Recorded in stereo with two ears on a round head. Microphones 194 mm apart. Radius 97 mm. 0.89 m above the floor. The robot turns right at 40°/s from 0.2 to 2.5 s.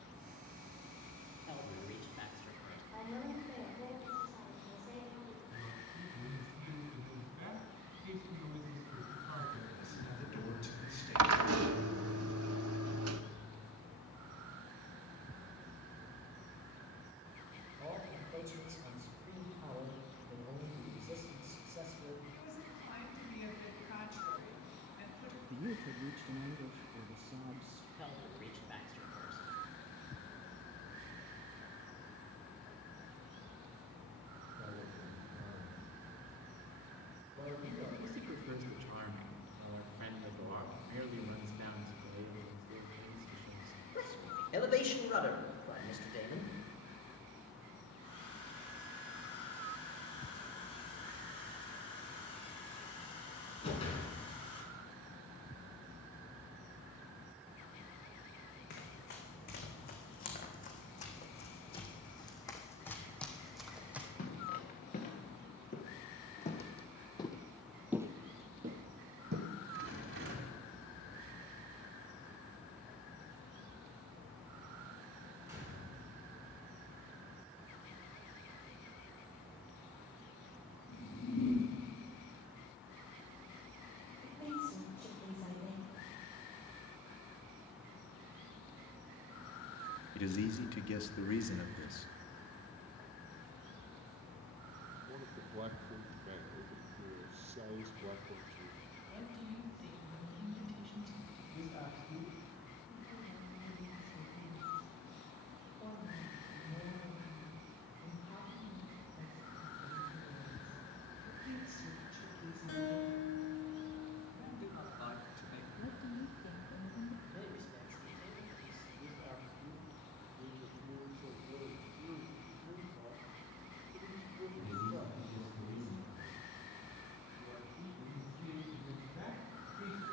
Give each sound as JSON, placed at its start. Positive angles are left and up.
{"t": 1.5, "sound": "a man speaking", "azimuth_deg": 35, "distance_m": 1.9}
{"t": 2.9, "sound": "a woman speaking", "side_deg": 0, "distance_m": 3.5}
{"t": 5.5, "sound": "a man speaking", "side_deg": -80, "distance_m": 3.5}
{"t": 9.7, "sound": "a man speaking", "side_deg": 55, "distance_m": 5.5}
{"t": 11.2, "sound": "a drill", "side_deg": -80, "distance_m": 0.9}
{"t": 17.8, "sound": "a man speaking", "side_deg": -15, "distance_m": 4.0}
{"t": 22.3, "sound": "a woman speaking", "side_deg": 55, "distance_m": 5.0}
{"t": 25.5, "sound": "a man speaking", "side_deg": -30, "distance_m": 0.7}
{"t": 28.0, "sound": "a man speaking", "side_deg": 5, "distance_m": 3.0}
{"t": 34.6, "sound": "a man speaking", "side_deg": -25, "distance_m": 3.5}
{"t": 38.0, "sound": "a man speaking", "side_deg": -70, "distance_m": 2.5}
{"t": 44.0, "sound": "a man speaking", "side_deg": 45, "distance_m": 3.0}
{"t": 48.0, "sound": "a hair dryer", "side_deg": 25, "distance_m": 5.5}
{"t": 53.6, "sound": "a whoosh", "side_deg": 30, "distance_m": 5.5}
{"t": 58.7, "sound": "running footsteps", "side_deg": 55, "distance_m": 4.5}
{"t": 64.2, "sound": "footsteps", "side_deg": 45, "distance_m": 4.0}
{"t": 69.7, "sound": "a rattle", "side_deg": -65, "distance_m": 3.5}
{"t": 75.5, "sound": "a gunshot", "side_deg": -15, "distance_m": 7.0}
{"t": 80.9, "sound": "a whoosh", "side_deg": 60, "distance_m": 4.5}
{"t": 84.2, "sound": "a woman speaking", "side_deg": 10, "distance_m": 4.5}
{"t": 90.2, "sound": "a man speaking", "side_deg": 60, "distance_m": 1.0}
{"t": 95.1, "sound": "a man speaking", "side_deg": -30, "distance_m": 0.9}
{"t": 99.1, "sound": "a woman speaking", "side_deg": 0, "distance_m": 6.0}
{"t": 101.5, "sound": "a man speaking", "side_deg": 20, "distance_m": 4.5}
{"t": 102.9, "sound": "a woman speaking", "side_deg": 40, "distance_m": 4.5}
{"t": 105.8, "sound": "a woman speaking", "side_deg": 25, "distance_m": 3.5}
{"t": 111.2, "sound": "a woman speaking", "side_deg": 25, "distance_m": 8.0}
{"t": 112.7, "sound": "a guitar", "side_deg": 75, "distance_m": 6.0}
{"t": 114.3, "sound": "a man speaking", "side_deg": 70, "distance_m": 2.0}
{"t": 115.8, "sound": "a woman speaking", "side_deg": 60, "distance_m": 1.1}
{"t": 117.2, "sound": "a man speaking", "side_deg": 5, "distance_m": 4.0}
{"t": 119.0, "sound": "a man speaking", "side_deg": -25, "distance_m": 3.0}
{"t": 124.6, "sound": "a man speaking", "side_deg": 80, "distance_m": 4.0}
{"t": 127.4, "sound": "a man speaking", "side_deg": 10, "distance_m": 6.5}